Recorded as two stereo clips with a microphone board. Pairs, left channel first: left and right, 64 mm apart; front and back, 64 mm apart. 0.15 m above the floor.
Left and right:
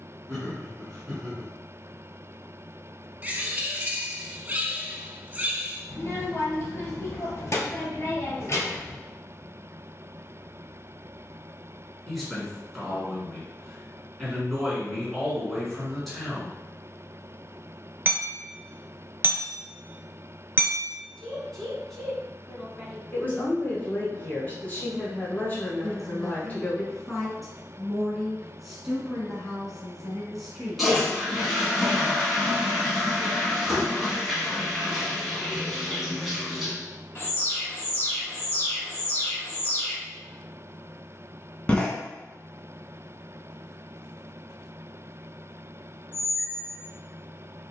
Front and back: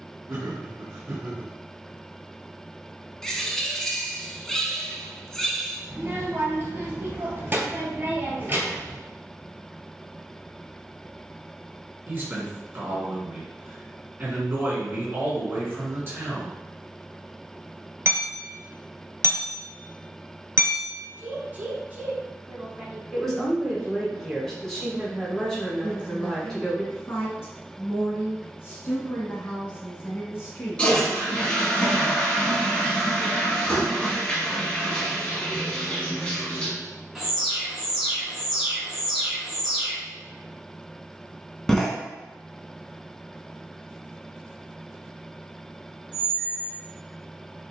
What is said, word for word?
No one's supposed to pick up the players. He's been following me and annoying me all the way from the town. Cheep, cheep, cheep, little Freddy. It was only of late years that she had had leisure enough in her life to go... Fight, Morty, stupor in the houses and in the streets.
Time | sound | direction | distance
0.3 | laughter | 170° left | 1.6 m
3.2 | a bird | 75° right | 0.5 m
5.9 | a child speaking | 125° left | 1.9 m
12.1 | a man speaking | 175° left | 1.7 m
18.1 | hammering | 145° right | 1.0 m
21.2 | a woman speaking | 165° left | 1.1 m
23.1 | a woman speaking | 75° left | 1.6 m
25.8 | a woman speaking | straight ahead | 1.3 m
30.8 | a toilet flushing | 15° right | 1.4 m
37.1 | an alarm | 105° left | 1.3 m
41.7 | a door slam | 70° left | 0.9 m
46.1 | a squeak | 55° right | 1.1 m